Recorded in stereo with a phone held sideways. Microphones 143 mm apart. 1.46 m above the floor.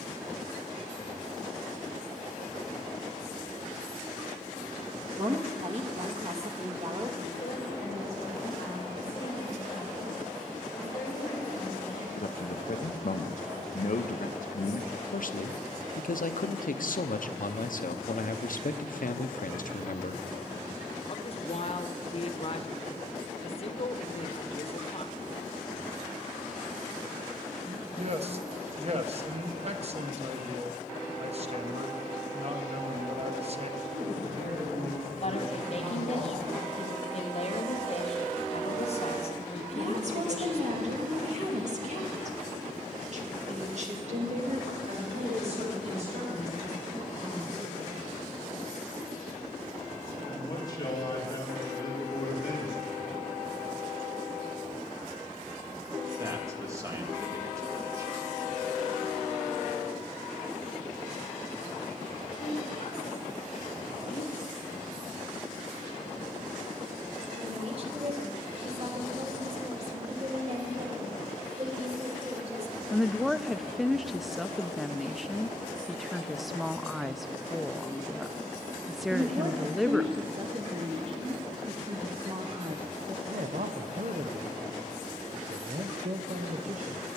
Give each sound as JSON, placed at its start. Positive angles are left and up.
{"t": 5.2, "sound": "a woman speaking", "side_deg": -50, "distance_m": 1.4}
{"t": 7.4, "sound": "a woman speaking", "side_deg": 25, "distance_m": 7.0}
{"t": 12.2, "sound": "a man speaking", "side_deg": 65, "distance_m": 0.7}
{"t": 15.1, "sound": "a man speaking", "side_deg": 70, "distance_m": 0.8}
{"t": 21.1, "sound": "a woman speaking", "side_deg": 45, "distance_m": 0.9}
{"t": 27.6, "sound": "a man speaking", "side_deg": -45, "distance_m": 1.1}
{"t": 33.8, "sound": "a woman speaking", "side_deg": -55, "distance_m": 8.0}
{"t": 35.2, "sound": "a woman speaking", "side_deg": 45, "distance_m": 1.9}
{"t": 39.7, "sound": "a woman speaking", "side_deg": -50, "distance_m": 2.0}
{"t": 44.9, "sound": "a woman speaking", "side_deg": -50, "distance_m": 6.5}
{"t": 50.2, "sound": "a man speaking", "side_deg": 30, "distance_m": 4.5}
{"t": 56.2, "sound": "a man speaking", "side_deg": -20, "distance_m": 1.9}
{"t": 62.4, "sound": "a woman speaking", "side_deg": 45, "distance_m": 3.0}
{"t": 67.4, "sound": "a woman speaking", "side_deg": -45, "distance_m": 2.5}
{"t": 72.9, "sound": "a woman speaking", "side_deg": 0, "distance_m": 0.5}
{"t": 79.1, "sound": "a woman speaking", "side_deg": -40, "distance_m": 0.8}
{"t": 83.3, "sound": "a man speaking", "side_deg": -60, "distance_m": 0.8}